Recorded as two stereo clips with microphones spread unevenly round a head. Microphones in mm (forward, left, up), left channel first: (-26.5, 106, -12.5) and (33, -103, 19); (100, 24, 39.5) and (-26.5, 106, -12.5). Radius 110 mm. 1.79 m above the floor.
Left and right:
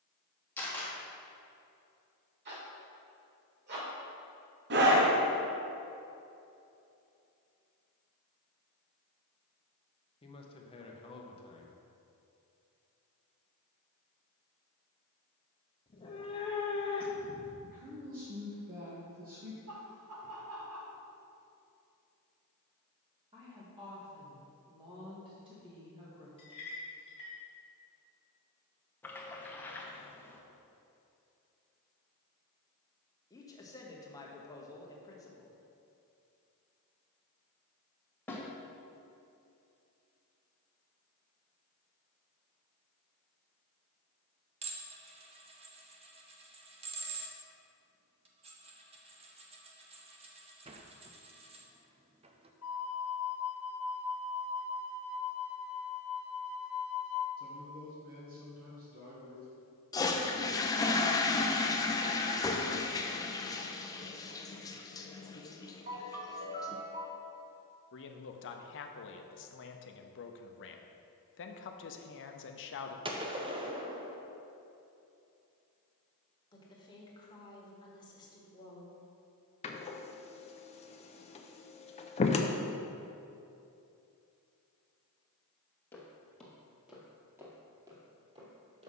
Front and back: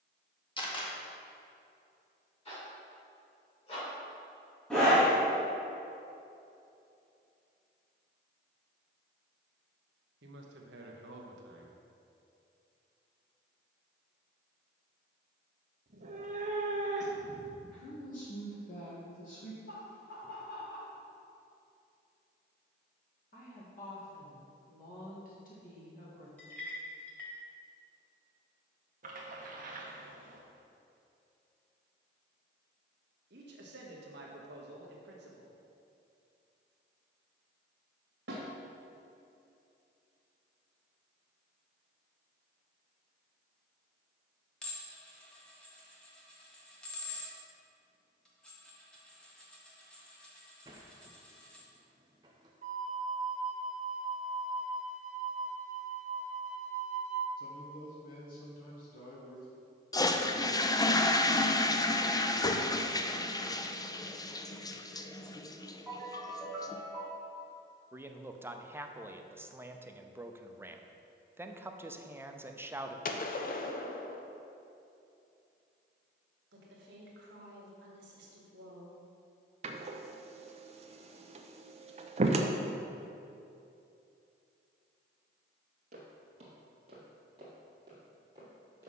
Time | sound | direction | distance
0.6 | a camera shutter | 20° left | 1.7 m
2.5 | a zipper | 60° right | 2.5 m
4.7 | a scream | 115° right | 1.0 m
10.2 | a man speaking | 175° left | 0.9 m
15.9 | a cat meowing | 160° left | 1.1 m
17.6 | a woman speaking | 30° right | 1.5 m
19.7 | laughter | 60° right | 1.3 m
23.3 | a woman speaking | 10° right | 2.5 m
26.4 | a clink | 40° left | 2 m
29.0 | a splash | 170° right | 0.9 m
33.3 | a man speaking | straight behind | 1.2 m
38.3 | a snare drum | 170° right | 1.8 m
44.6 | dishes clattering | 80° right | 0.9 m
50.6 | a sliding door | 135° right | 0.5 m
52.6 | a flute | 105° left | 0.9 m
57.4 | a man speaking | 25° right | 1.5 m
59.9 | a toilet flushing | 30° left | 0.6 m
65.9 | a ringtone | 115° right | 1.8 m
67.9 | a man speaking | 65° left | 0.7 m
73.0 | a gunshot | 5° right | 0.7 m
76.5 | a woman speaking | straight behind | 1.6 m
79.6 | a door slam | 125° left | 0.6 m
85.9 | footsteps | 170° right | 2.0 m